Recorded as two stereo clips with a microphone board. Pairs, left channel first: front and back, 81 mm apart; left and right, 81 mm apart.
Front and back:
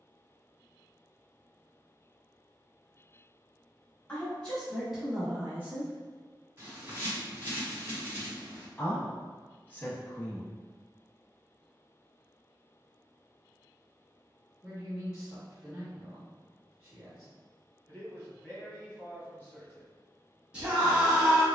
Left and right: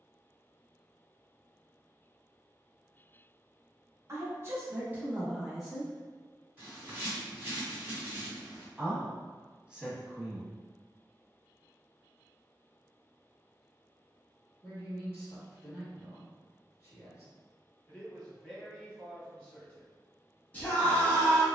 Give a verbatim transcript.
I just read to the horizon. Ah, said the queen. Where do you mean stopped? The night gone? She asked. But it was very far from certain.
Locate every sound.
4.1 s a woman speaking: 65° right, 1.5 m; by 5.9 s 175° left, 1.3 m
6.6 s a bird: 140° right, 1.5 m
8.8 s a woman speaking: 35° right, 1.0 m
14.6 s a man speaking: 110° left, 1.2 m
17.9 s a man speaking: 20° left, 1.4 m
20.5 s a scream: 125° left, 1.0 m